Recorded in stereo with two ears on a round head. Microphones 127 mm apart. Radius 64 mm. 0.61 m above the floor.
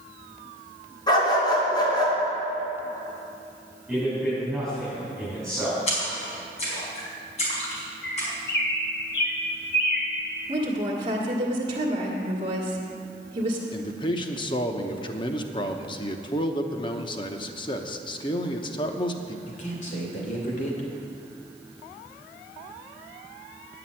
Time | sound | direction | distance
1.1 | a dog barking | 30° left (ahead or behind) | 3 m
3.9 | a man speaking | centre (ahead or behind) | 5 m
5.9 | a splash | 50° left (ahead or behind) | 4.5 m
8.0 | a bird | 80° left | 4 m
10.5 | a woman speaking | 40° right (ahead or behind) | 1.5 m
13.7 | a man speaking | 35° left (ahead or behind) | 0.7 m
19.5 | a man speaking | 55° left (ahead or behind) | 2.5 m